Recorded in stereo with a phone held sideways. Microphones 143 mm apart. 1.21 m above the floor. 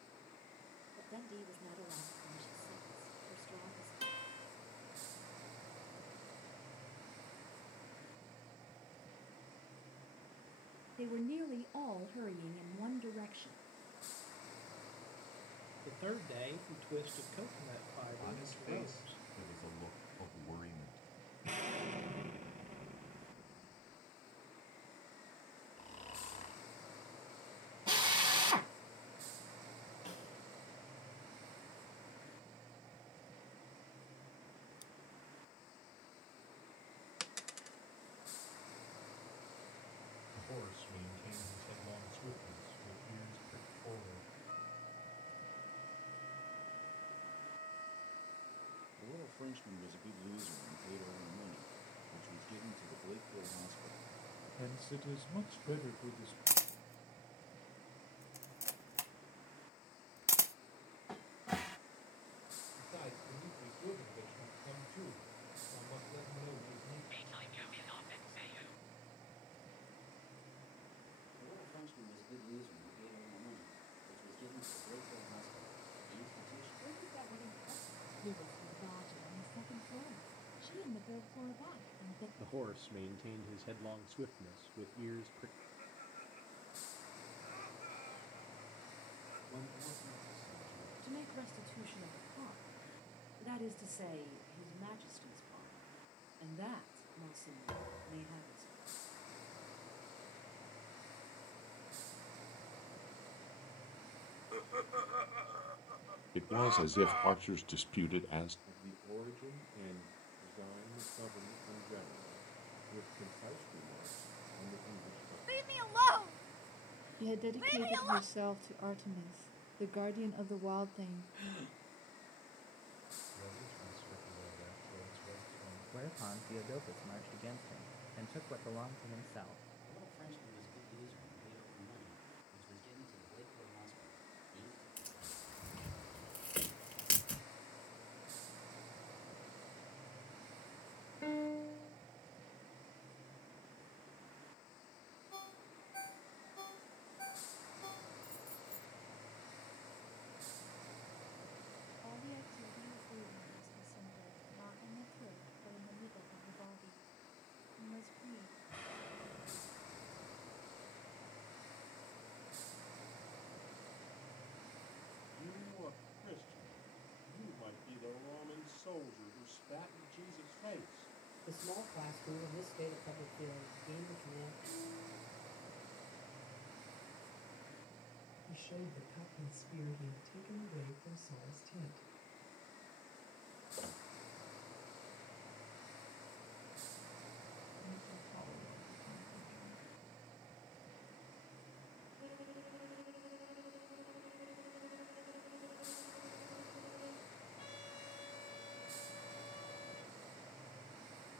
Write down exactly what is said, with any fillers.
But Dundee was not allowed to finish his sentence, for Straw was killed. They were nearly all hurrying in one direction. The third day, he twisted coconut fiber on his face. There was a look of worriment. The horse maintained his headlong swiftness with ears pricked forward. The little Frenchman was a good loser and paid all the money, which was given to the Blakeville Hospital. Hence it is much better for this... Besides, the nuclear fuel injection has come true. I must let him know his needs. The little Frenchman was a good loser and paid all the money, which was given to the Blakeville Hospital, the institution. Where did that wedding happen? Louis was lodging on the second floor. She in the third floor back. And the... the horse maintained his headlong swiftness with ears pricked. When was necessary? To make restitution of the park. That is to say, His Majesty's park. And that, Monseigneur, may have its place. It was as if archers disputed as to the origin and design of government in general, with concise remarks on the English. Leave me alone! She had dedicated herself to Artemis, the guardian of the wild thing. Whereupon Theodosius marched against him, and took what belonged to himself. The little Frenchman was a good loser and paid over money, which was given to the Blakeville Hospital. All the activity of breathing was assembled, not in the throat, but in the middle of the body. You must breathe. You are Christian. You might be the Roman soldier who spat in Jesus' face. The small class who, in this state of public feeling, gained the command. He showed the cup and spear he had taken away from Saul's tent.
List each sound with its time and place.
1.0 s a woman speaking: 45° right (ahead or behind), 2.5 m
4.0 s a guitar: 50° right (ahead or behind), 1.9 m
11.0 s a woman speaking: 75° right (ahead or behind), 1.3 m
15.8 s a man speaking: 65° right (ahead or behind), 1.2 m
18.2 s a man speaking: 90° left, 1.5 m
21.4 s an explosion: 60° right (ahead or behind), 0.7 m
25.8 s snoring: 60° left (ahead or behind), 1.0 m
27.9 s a drill: 35° right (ahead or behind), 1.3 m
30.1 s a snare drum: 55° left (ahead or behind), 2 m
34.8 s scissors: 30° left (ahead or behind), 0.6 m
37.2 s a dropped coin: 5° right (ahead or behind), 0.6 m
40.3 s a man speaking: 50° left (ahead or behind), 7.5 m
44.5 s a flute: 50° right (ahead or behind), 3.5 m
49.0 s a man speaking: 60° right (ahead or behind), 1.2 m
54.6 s a man speaking: 30° left (ahead or behind), 1.6 m
56.5 s a camera shutter: 20° right (ahead or behind), 0.8 m
61.1 s a cupboard door: centre (ahead or behind), 0.7 m
62.8 s a man speaking: 65° left (ahead or behind), 2 m
67.1 s whispering: 10° left (ahead or behind), 0.8 m
71.4 s a man speaking: 55° left (ahead or behind), 6.5 m
76.8 s a woman speaking: 50° left (ahead or behind), 6 m
78.2 s a woman speaking: 30° left (ahead or behind), 1.2 m
82.4 s a man speaking: 35° right (ahead or behind), 0.6 m
85.6 s laughter: 70° left (ahead or behind), 7 m
89.5 s a man speaking: 40° left (ahead or behind), 2.5 m
91.0 s a woman speaking: 65° right (ahead or behind), 2.5 m
97.7 s a thud: 30° left (ahead or behind), 4 m
104.5 s laughter: 40° right (ahead or behind), 0.6 m
106.3 s a man speaking: 45° left (ahead or behind), 0.7 m
108.7 s a man speaking: 60° right (ahead or behind), 1.4 m
115.5 s a shout: 15° right (ahead or behind), 0.6 m
117.2 s a woman speaking: 60° right (ahead or behind), 0.9 m
121.3 s a gasp: 80° left, 1.3 m
123.3 s a man speaking: 35° left (ahead or behind), 4 m
125.9 s a man speaking: centre (ahead or behind), 0.7 m
129.8 s a man speaking: 10° left (ahead or behind), 4 m
135.0 s tearing paper: 10° left (ahead or behind), 3 m
141.2 s a piano: 20° left (ahead or behind), 0.8 m
145.3 s a ringtone: 30° left (ahead or behind), 1.0 m
148.2 s keys jangling: 75° left (ahead or behind), 6.5 m
152.0 s a woman speaking: 20° left (ahead or behind), 2.5 m
158.7 s an explosion: 10° left (ahead or behind), 2.5 m
165.3 s a man speaking: 40° left (ahead or behind), 2.5 m
171.5 s a man speaking: 75° left (ahead or behind), 5 m
174.6 s a piano: 65° left (ahead or behind), 4 m
178.5 s a woman speaking: 70° left (ahead or behind), 6 m
183.8 s a squeak: 55° right (ahead or behind), 1.8 m
187.8 s a woman speaking: 65° left (ahead or behind), 5.5 m
192.2 s a violin: 85° right, 2 m
197.6 s a trumpet: 40° left (ahead or behind), 5.5 m